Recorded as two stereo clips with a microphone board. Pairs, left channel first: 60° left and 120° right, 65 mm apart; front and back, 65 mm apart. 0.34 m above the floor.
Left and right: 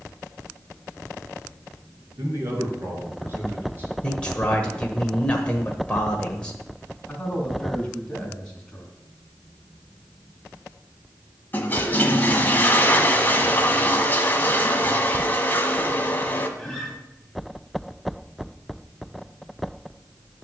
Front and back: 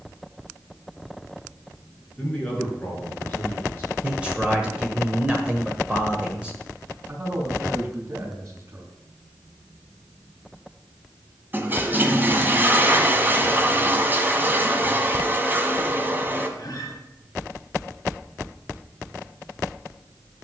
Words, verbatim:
Then the other problem presented. He tried to give me nothing but bodies. I thought all the players were dead, Missus Turtle.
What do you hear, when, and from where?
2.2 s a man speaking: 75° right, 5 m; by 3.9 s 60° right, 6 m
4.0 s a man speaking: 115° left, 1.3 m
7.1 s a man speaking: 135° left, 3.5 m
11.5 s a toilet flushing: 120° left, 1.4 m
16.6 s a guitar: 30° right, 4 m